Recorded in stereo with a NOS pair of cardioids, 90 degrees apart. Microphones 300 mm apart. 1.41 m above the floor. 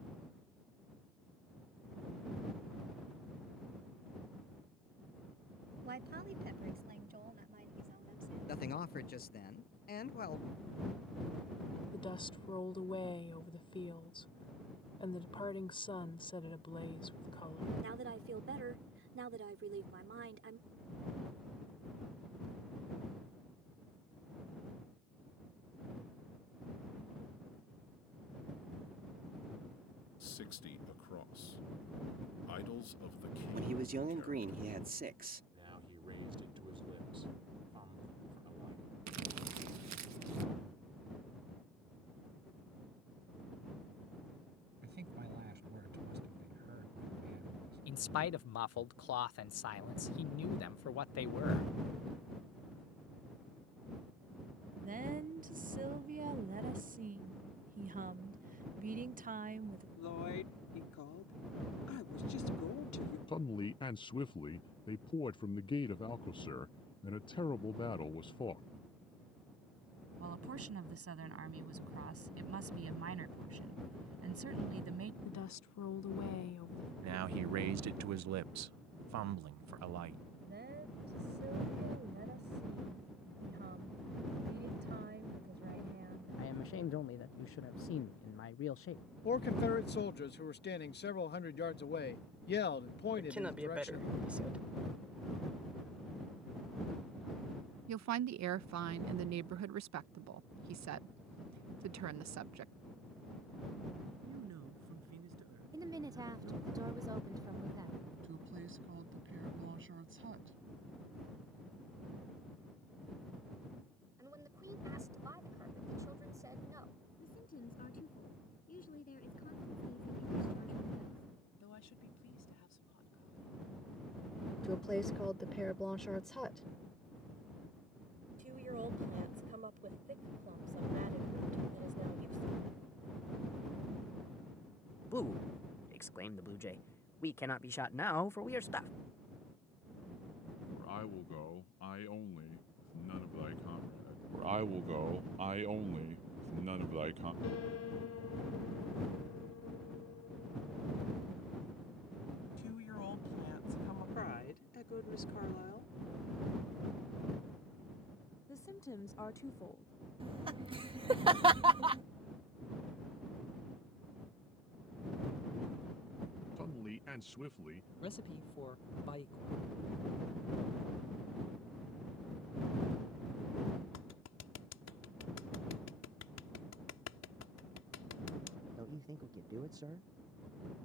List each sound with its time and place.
5.8 s a woman speaking: 35° right; by 8.5 s 30° right
8.5 s a man speaking: 30° left
11.9 s a woman speaking: 15° left
17.8 s a woman speaking: 45° right
30.2 s a man speaking: 60° left
33.5 s a man speaking: 30° right
35.5 s a man speaking: 15° right
39.1 s crumpling: 65° right
44.8 s a man speaking: 35° right
47.9 s a man speaking: 55° left
54.8 s a woman speaking: 25° right
60.0 s a woman speaking: 65° left
63.3 s a man speaking: 15° left
70.2 s a woman speaking: 50° right
75.2 s a woman speaking: 65° left
77.0 s a man speaking: 70° right
80.4 s a woman speaking: 35° right
86.4 s a man speaking: 50° left
89.2 s a man speaking: 35° left
93.2 s a man speaking: 5° right
97.9 s a woman speaking: 65° right
104.2 s a man speaking: 60° right
105.7 s a woman speaking: 15° right
108.2 s a woman speaking: 40° right
114.2 s a woman speaking: 10° right
117.2 s a woman speaking: 25° left
121.6 s a woman speaking: 60° left
124.6 s a woman speaking: straight ahead
128.4 s a woman speaking: 25° right
135.1 s a man speaking: 10° left
140.8 s a man speaking: 60° left
144.3 s a man speaking: 25° right
147.4 s a piano: 60° left
152.6 s a woman speaking: 60° left
154.2 s a woman speaking: 30° left
158.5 s a woman speaking: 10° left
160.2 s laughter: 15° right
166.6 s a man speaking: straight ahead
168.0 s a man speaking: 15° left
173.9 s a clap: 60° left
178.8 s a man speaking: 10° right